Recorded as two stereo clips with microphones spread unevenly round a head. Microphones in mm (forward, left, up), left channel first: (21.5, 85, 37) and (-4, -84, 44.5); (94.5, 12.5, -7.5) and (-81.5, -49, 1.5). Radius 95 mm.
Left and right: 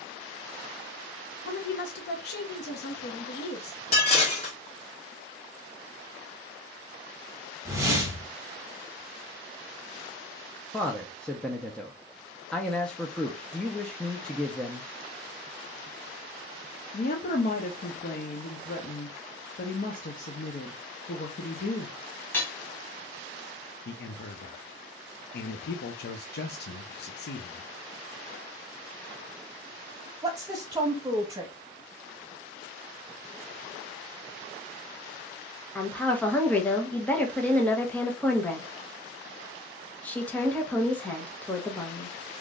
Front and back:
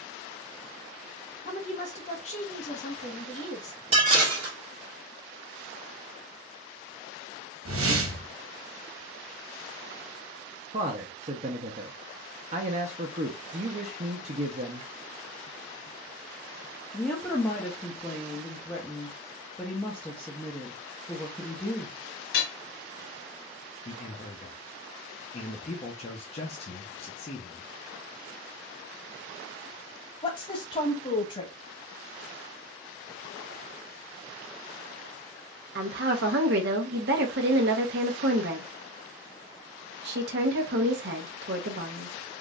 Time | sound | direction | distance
1.4 | a woman speaking | 70° left | 1.1 m
3.9 | dishes clattering | 140° left | 1.9 m
7.7 | a whoosh | 175° right | 1.4 m
10.7 | a man speaking | 160° left | 0.7 m
16.9 | a woman speaking | 100° left | 0.9 m
22.3 | hammering | 5° left | 1.4 m
23.9 | a man speaking | 75° left | 0.7 m
30.2 | a woman speaking | 30° right | 0.8 m
35.8 | a woman speaking | 165° left | 1.0 m